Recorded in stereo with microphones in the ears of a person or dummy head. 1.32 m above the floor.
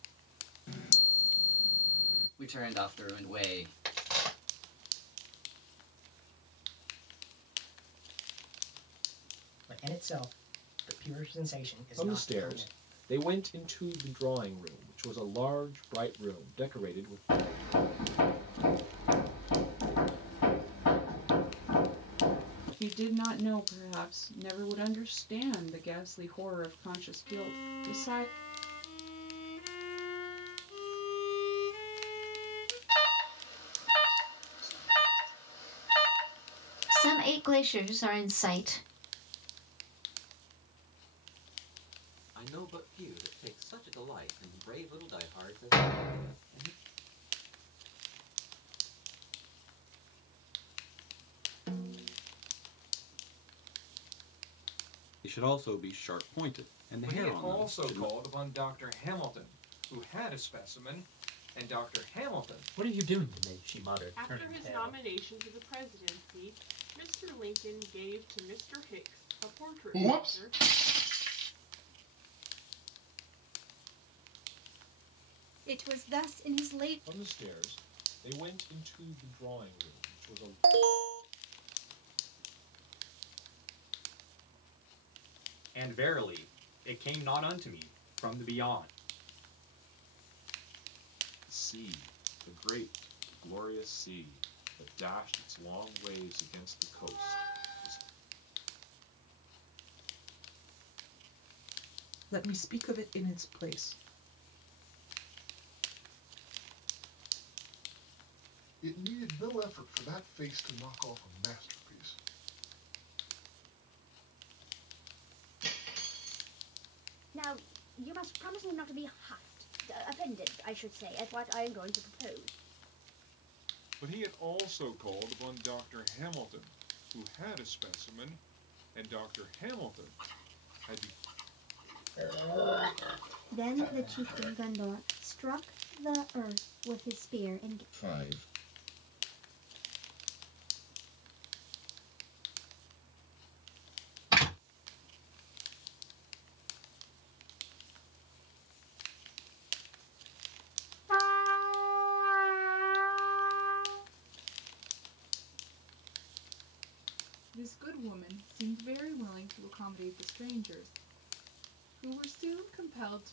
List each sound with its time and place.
0.7 s a chime: 70° left (ahead or behind), 0.6 m
2.4 s a man speaking: 35° left (ahead or behind), 1.6 m
3.9 s a crack: centre (ahead or behind), 1.5 m
9.7 s a man speaking: 10° right (ahead or behind), 1.5 m
12.0 s a man speaking: 15° right (ahead or behind), 0.6 m
17.3 s hammering: 55° left (ahead or behind), 1.6 m
22.8 s a woman speaking: 15° left (ahead or behind), 1.0 m
27.3 s a violin: 30° left (ahead or behind), 0.5 m
32.9 s an alarm: 15° left (ahead or behind), 0.6 m
36.9 s a woman speaking: 5° left (ahead or behind), 1.4 m
42.4 s a man speaking: 65° left (ahead or behind), 1.3 m
45.7 s a door slam: 15° left (ahead or behind), 0.5 m
51.7 s a snare drum: 60° right (ahead or behind), 0.9 m
55.2 s a man speaking: 55° left (ahead or behind), 0.6 m
57.1 s a man speaking: 35° left (ahead or behind), 1.5 m
62.8 s a man speaking: 75° right (ahead or behind), 1.3 m
64.2 s a woman speaking: 5° left (ahead or behind), 1.8 m
69.9 s breaking glass: 25° right (ahead or behind), 0.6 m
75.7 s a woman speaking: 50° right (ahead or behind), 0.5 m
77.1 s a man speaking: 35° right (ahead or behind), 1.2 m
80.6 s an alarm: 60° right (ahead or behind), 1.1 m
85.8 s a man speaking: 40° left (ahead or behind), 1.1 m
91.5 s a man speaking: 70° left (ahead or behind), 1.0 m
97.0 s a squeak: 25° left (ahead or behind), 0.9 m
102.3 s a woman speaking: 50° left (ahead or behind), 0.8 m
108.8 s a man speaking: 15° left (ahead or behind), 1.8 m
115.6 s cutlery clinking: 40° right (ahead or behind), 0.6 m
117.3 s a woman speaking: 10° right (ahead or behind), 0.8 m
124.0 s a man speaking: 45° right (ahead or behind), 0.6 m
130.2 s chewing: 45° left (ahead or behind), 1.4 m
133.5 s a woman speaking: 30° right (ahead or behind), 0.5 m
137.9 s a man speaking: 45° left (ahead or behind), 0.6 m
144.3 s a door slam: 20° right (ahead or behind), 1.4 m
151.1 s a trumpet: 5° left (ahead or behind), 1.1 m
157.5 s a woman speaking: 60° right (ahead or behind), 0.9 m